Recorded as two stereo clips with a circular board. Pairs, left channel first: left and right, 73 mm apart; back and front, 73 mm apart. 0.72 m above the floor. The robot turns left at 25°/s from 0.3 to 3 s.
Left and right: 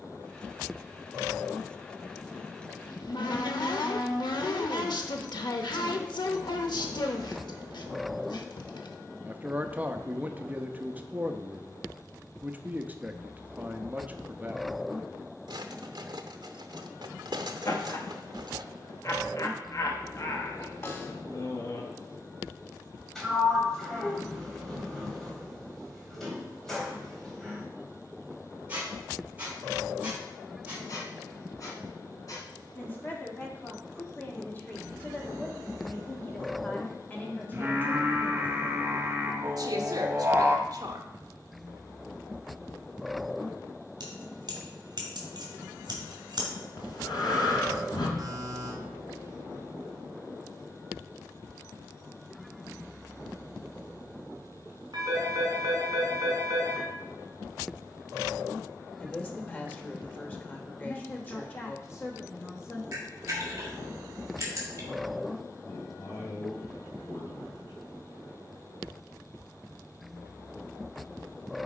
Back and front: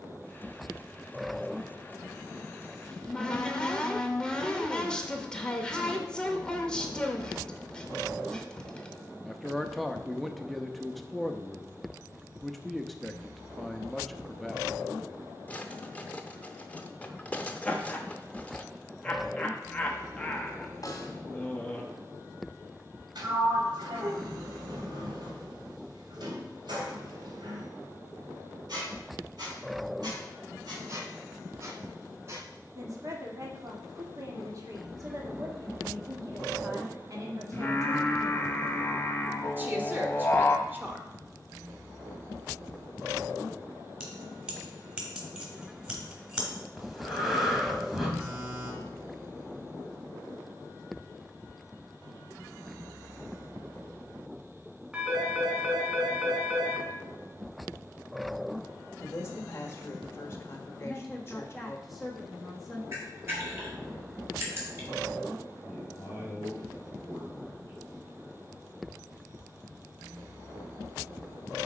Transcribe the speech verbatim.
Wäsche Heizung und Stift. After our talk, we went together to explore the room, which we expected to find much of the bathroom. And spread the red cloth quickly into the tree so that the wood can be cooking over time and in no time. She asserts with charm. It is the pastor of the First Congregational Church back to serving them on Sunday.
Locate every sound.
2.9 s a cupboard door: 105° left, 0.8 m
9.2 s a man speaking: 95° right, 0.6 m
15.5 s a drawer: 110° right, 0.6 m
17.6 s laughter: 115° left, 0.6 m
20.8 s a snare drum: 140° left, 1.8 m
23.1 s a sliding door: 5° left, 2.5 m
28.7 s a squeak: 20° right, 4.5 m
30.9 s a squeak: 55° left, 2 m
32.8 s a woman speaking: 30° left, 1.7 m
37.5 s singing: 130° right, 1.0 m
39.6 s a woman speaking: 65° right, 1.5 m
44.0 s keys jangling: 70° right, 2 m
46.8 s breathing: 85° left, 1.5 m
48.2 s a buzzer: 60° right, 3 m
54.9 s a phone ringing: 70° right, 2.5 m
59.0 s a woman speaking: 150° left, 1.2 m
60.8 s a woman speaking: 90° left, 1.2 m
62.9 s a camera shutter: 50° right, 2 m
65.7 s a man speaking: 135° left, 3.5 m